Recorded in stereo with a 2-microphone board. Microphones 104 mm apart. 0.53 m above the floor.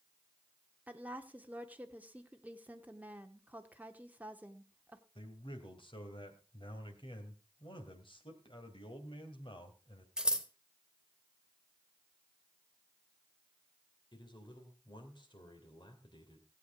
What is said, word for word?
At last his lordship has secretly sent a man, called Kaiji Sazen, a... They wriggled so that, now and again, one of them slipped out of the old man's mouth and... It, it is a little one-story dilapidated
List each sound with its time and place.
0.9 s a woman speaking: 15° right (ahead or behind), 1.0 m
5.2 s a man speaking: 60° left (ahead or behind), 2.5 m
10.2 s scissors: 10° right (ahead or behind), 1.1 m
14.1 s a man speaking: 50° left (ahead or behind), 2.5 m